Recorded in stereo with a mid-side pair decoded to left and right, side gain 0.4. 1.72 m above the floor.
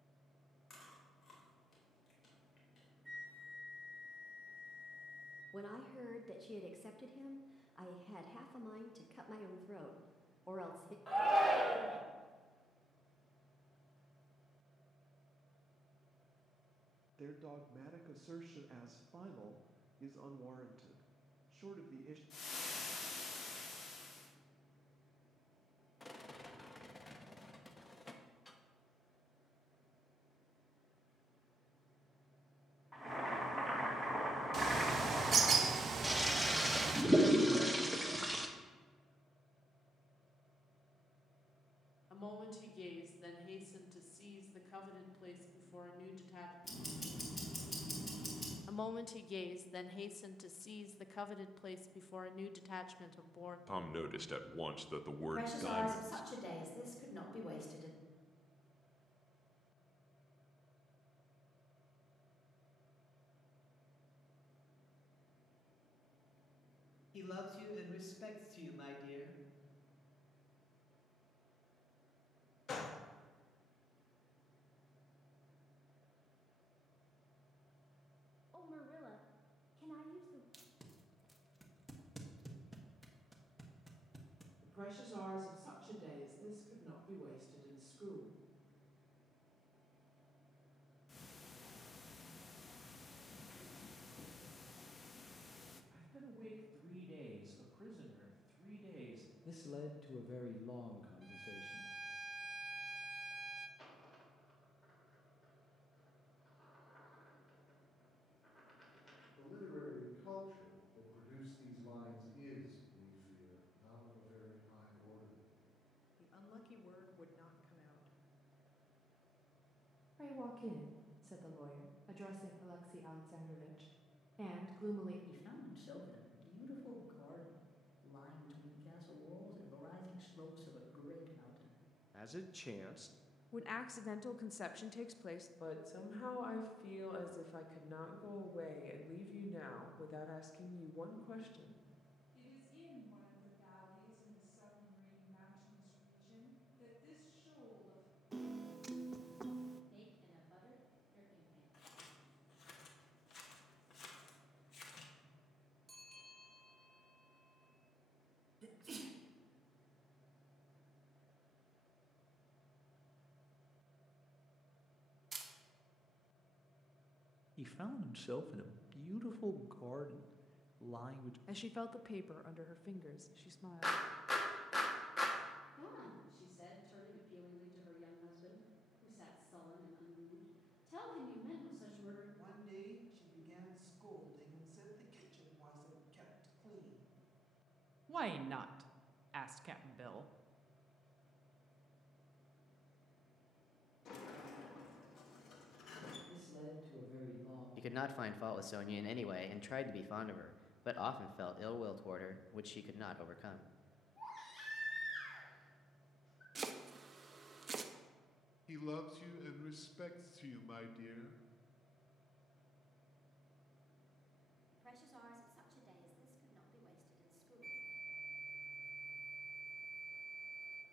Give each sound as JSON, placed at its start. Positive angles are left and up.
{"t": 0.7, "sound": "chewing", "azimuth_deg": 50, "distance_m": 3.5}
{"t": 3.0, "sound": "a flute", "azimuth_deg": 20, "distance_m": 3.5}
{"t": 5.5, "sound": "a woman speaking", "azimuth_deg": 15, "distance_m": 0.9}
{"t": 11.1, "sound": "a shout", "azimuth_deg": 10, "distance_m": 2.5}
{"t": 17.2, "sound": "a man speaking", "azimuth_deg": -40, "distance_m": 0.7}
{"t": 22.3, "sound": "frying", "azimuth_deg": 65, "distance_m": 1.8}
{"t": 26.0, "sound": "a rattle", "azimuth_deg": 25, "distance_m": 0.9}
{"t": 32.9, "sound": "boiling", "azimuth_deg": 10, "distance_m": 2.5}
{"t": 34.5, "sound": "a bird", "azimuth_deg": -45, "distance_m": 1.1}
{"t": 36.0, "sound": "a toilet flushing", "azimuth_deg": 0, "distance_m": 1.0}
{"t": 42.1, "sound": "a woman speaking", "azimuth_deg": 45, "distance_m": 2.0}
{"t": 46.6, "sound": "ticking", "azimuth_deg": 15, "distance_m": 2.5}
{"t": 48.7, "sound": "a woman speaking", "azimuth_deg": 50, "distance_m": 0.6}
{"t": 53.7, "sound": "a man speaking", "azimuth_deg": 10, "distance_m": 0.7}
{"t": 55.2, "sound": "a woman speaking", "azimuth_deg": 45, "distance_m": 3.0}
{"t": 67.1, "sound": "a man speaking", "azimuth_deg": 55, "distance_m": 2.0}
{"t": 72.7, "sound": "a gunshot", "azimuth_deg": 60, "distance_m": 1.0}
{"t": 78.5, "sound": "a woman speaking", "azimuth_deg": 0, "distance_m": 0.9}
{"t": 80.5, "sound": "tape being pulled", "azimuth_deg": -5, "distance_m": 1.3}
{"t": 84.6, "sound": "a woman speaking", "azimuth_deg": -20, "distance_m": 2.5}
{"t": 91.1, "sound": "ticking", "azimuth_deg": 35, "distance_m": 0.8}
{"t": 95.9, "sound": "a man speaking", "azimuth_deg": -15, "distance_m": 1.7}
{"t": 99.5, "sound": "a man speaking", "azimuth_deg": 45, "distance_m": 0.8}
{"t": 101.2, "sound": "a violin", "azimuth_deg": -30, "distance_m": 0.8}
{"t": 103.8, "sound": "a dropped coin", "azimuth_deg": 25, "distance_m": 3.5}
{"t": 109.4, "sound": "a man speaking", "azimuth_deg": 70, "distance_m": 2.5}
{"t": 116.2, "sound": "a woman speaking", "azimuth_deg": 55, "distance_m": 1.3}
{"t": 120.2, "sound": "a woman speaking", "azimuth_deg": 0, "distance_m": 1.2}
{"t": 125.3, "sound": "a man speaking", "azimuth_deg": 60, "distance_m": 1.7}
{"t": 132.1, "sound": "a man speaking", "azimuth_deg": 15, "distance_m": 0.6}
{"t": 133.5, "sound": "a woman speaking", "azimuth_deg": 45, "distance_m": 0.5}
{"t": 135.6, "sound": "a woman speaking", "azimuth_deg": 60, "distance_m": 1.3}
{"t": 142.3, "sound": "a woman speaking", "azimuth_deg": 60, "distance_m": 2.5}
{"t": 148.3, "sound": "a piano", "azimuth_deg": -20, "distance_m": 0.7}
{"t": 149.9, "sound": "a woman speaking", "azimuth_deg": 0, "distance_m": 2.5}
{"t": 151.7, "sound": "scissors", "azimuth_deg": 65, "distance_m": 1.2}
{"t": 155.9, "sound": "a bell", "azimuth_deg": -20, "distance_m": 2.5}
{"t": 158.6, "sound": "a sneeze", "azimuth_deg": -40, "distance_m": 3.0}
{"t": 165.3, "sound": "a camera shutter", "azimuth_deg": -40, "distance_m": 1.2}
{"t": 167.6, "sound": "a man speaking", "azimuth_deg": 5, "distance_m": 0.7}
{"t": 171.5, "sound": "a woman speaking", "azimuth_deg": 25, "distance_m": 0.5}
{"t": 173.8, "sound": "a clap", "azimuth_deg": 25, "distance_m": 1.5}
{"t": 175.8, "sound": "a woman speaking", "azimuth_deg": 50, "distance_m": 1.9}
{"t": 182.3, "sound": "a woman speaking", "azimuth_deg": -35, "distance_m": 2.5}
{"t": 188.1, "sound": "a woman speaking", "azimuth_deg": -45, "distance_m": 0.5}
{"t": 194.1, "sound": "a sliding door", "azimuth_deg": 70, "distance_m": 1.2}
{"t": 196.3, "sound": "a man speaking", "azimuth_deg": 35, "distance_m": 3.0}
{"t": 197.8, "sound": "a man speaking", "azimuth_deg": 65, "distance_m": 0.5}
{"t": 204.2, "sound": "a baby crying", "azimuth_deg": 35, "distance_m": 3.0}
{"t": 206.6, "sound": "chopping", "azimuth_deg": -35, "distance_m": 0.7}
{"t": 208.7, "sound": "a man speaking", "azimuth_deg": 35, "distance_m": 1.0}
{"t": 214.7, "sound": "a woman speaking", "azimuth_deg": -15, "distance_m": 3.0}
{"t": 217.6, "sound": "a flute", "azimuth_deg": -20, "distance_m": 0.9}